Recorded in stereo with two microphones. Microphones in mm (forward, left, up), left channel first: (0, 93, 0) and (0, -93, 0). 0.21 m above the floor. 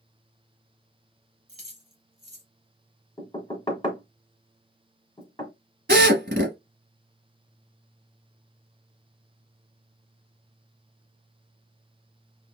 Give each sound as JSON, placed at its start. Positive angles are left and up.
{"t": 1.5, "sound": "keys jangling", "side_deg": -40, "distance_m": 1.3}
{"t": 3.2, "sound": "knocking", "side_deg": 25, "distance_m": 1.3}
{"t": 5.9, "sound": "a drill", "side_deg": -65, "distance_m": 1.3}